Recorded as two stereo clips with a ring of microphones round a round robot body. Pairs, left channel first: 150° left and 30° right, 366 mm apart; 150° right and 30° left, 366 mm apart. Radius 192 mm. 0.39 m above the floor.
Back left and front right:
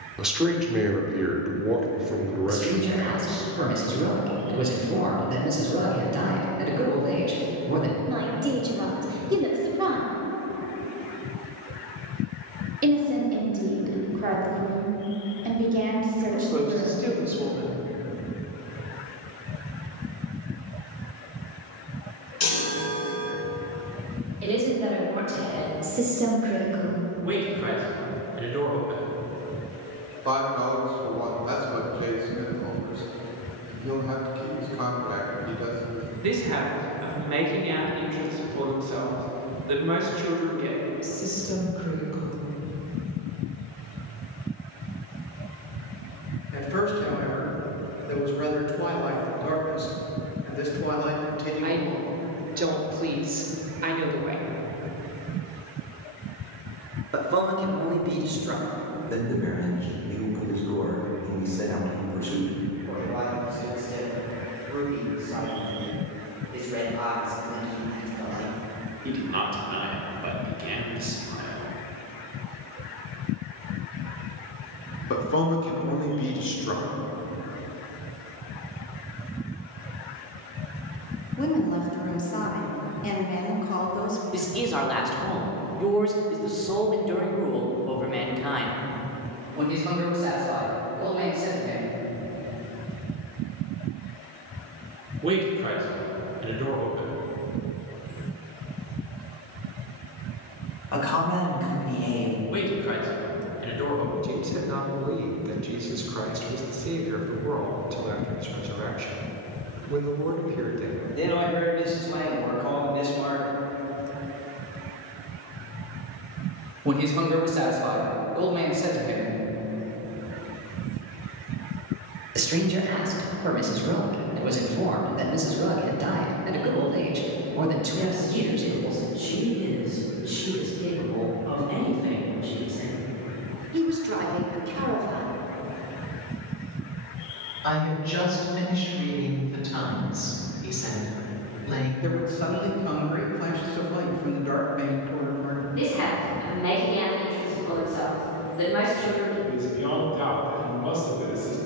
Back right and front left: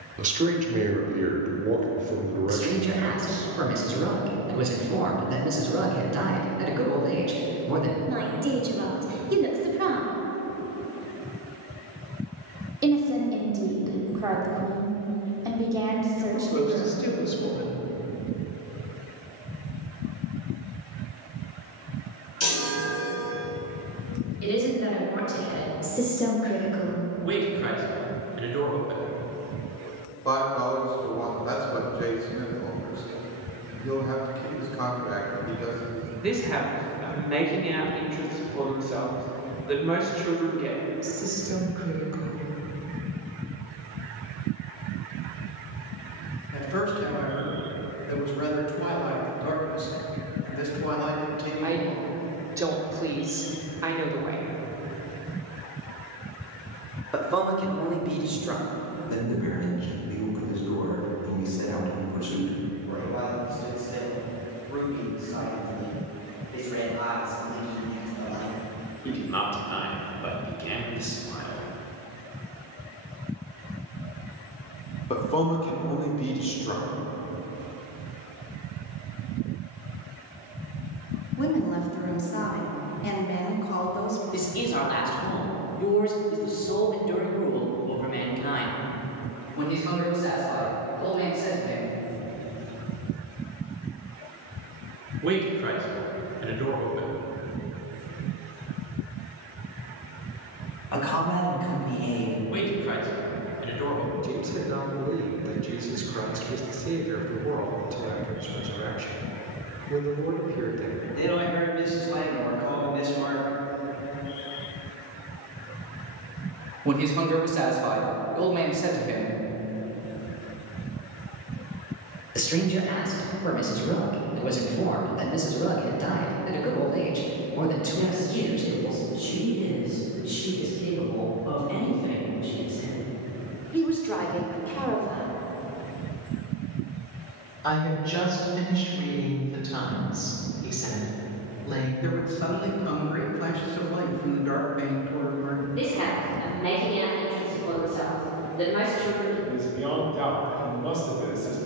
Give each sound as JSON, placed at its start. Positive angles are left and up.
{"t": 0.2, "sound": "a man speaking", "azimuth_deg": 55, "distance_m": 0.8}
{"t": 2.5, "sound": "a man speaking", "azimuth_deg": 35, "distance_m": 1.2}
{"t": 8.1, "sound": "a woman speaking", "azimuth_deg": 35, "distance_m": 0.8}
{"t": 12.8, "sound": "a woman speaking", "azimuth_deg": -35, "distance_m": 1.0}
{"t": 16.2, "sound": "a woman speaking", "azimuth_deg": -110, "distance_m": 0.9}
{"t": 22.4, "sound": "a chime", "azimuth_deg": 160, "distance_m": 1.6}
{"t": 24.4, "sound": "a woman speaking", "azimuth_deg": -100, "distance_m": 1.9}
{"t": 25.8, "sound": "a woman speaking", "azimuth_deg": -80, "distance_m": 0.9}
{"t": 27.2, "sound": "a man speaking", "azimuth_deg": 50, "distance_m": 1.4}
{"t": 30.2, "sound": "a man speaking", "azimuth_deg": -85, "distance_m": 1.4}
{"t": 36.2, "sound": "a woman speaking", "azimuth_deg": -55, "distance_m": 1.6}
{"t": 41.0, "sound": "a woman speaking", "azimuth_deg": 80, "distance_m": 1.3}
{"t": 46.5, "sound": "a man speaking", "azimuth_deg": -165, "distance_m": 1.3}
{"t": 51.6, "sound": "a woman speaking", "azimuth_deg": -40, "distance_m": 0.8}
{"t": 57.1, "sound": "a man speaking", "azimuth_deg": -55, "distance_m": 0.8}
{"t": 59.1, "sound": "a man speaking", "azimuth_deg": -125, "distance_m": 1.5}
{"t": 62.9, "sound": "a man speaking", "azimuth_deg": -110, "distance_m": 1.6}
{"t": 69.0, "sound": "a man speaking", "azimuth_deg": -70, "distance_m": 1.3}
{"t": 75.1, "sound": "a man speaking", "azimuth_deg": 150, "distance_m": 0.8}
{"t": 81.4, "sound": "a woman speaking", "azimuth_deg": -165, "distance_m": 0.9}
{"t": 84.3, "sound": "a man speaking", "azimuth_deg": -120, "distance_m": 0.9}
{"t": 89.5, "sound": "a man speaking", "azimuth_deg": -105, "distance_m": 1.7}
{"t": 95.2, "sound": "a man speaking", "azimuth_deg": 30, "distance_m": 1.3}
{"t": 100.9, "sound": "a man speaking", "azimuth_deg": 180, "distance_m": 1.7}
{"t": 102.5, "sound": "a man speaking", "azimuth_deg": -170, "distance_m": 1.2}
{"t": 104.2, "sound": "a man speaking", "azimuth_deg": -30, "distance_m": 1.1}
{"t": 111.2, "sound": "a man speaking", "azimuth_deg": -145, "distance_m": 1.6}
{"t": 116.8, "sound": "a man speaking", "azimuth_deg": 15, "distance_m": 0.9}
{"t": 122.3, "sound": "a man speaking", "azimuth_deg": -85, "distance_m": 1.2}
{"t": 127.9, "sound": "a woman speaking", "azimuth_deg": -165, "distance_m": 1.7}
{"t": 133.7, "sound": "a woman speaking", "azimuth_deg": -70, "distance_m": 1.0}
{"t": 137.6, "sound": "a woman speaking", "azimuth_deg": 135, "distance_m": 1.9}
{"t": 142.0, "sound": "a man speaking", "azimuth_deg": -165, "distance_m": 1.0}
{"t": 145.8, "sound": "a woman speaking", "azimuth_deg": 145, "distance_m": 1.3}
{"t": 149.4, "sound": "a man speaking", "azimuth_deg": 125, "distance_m": 1.9}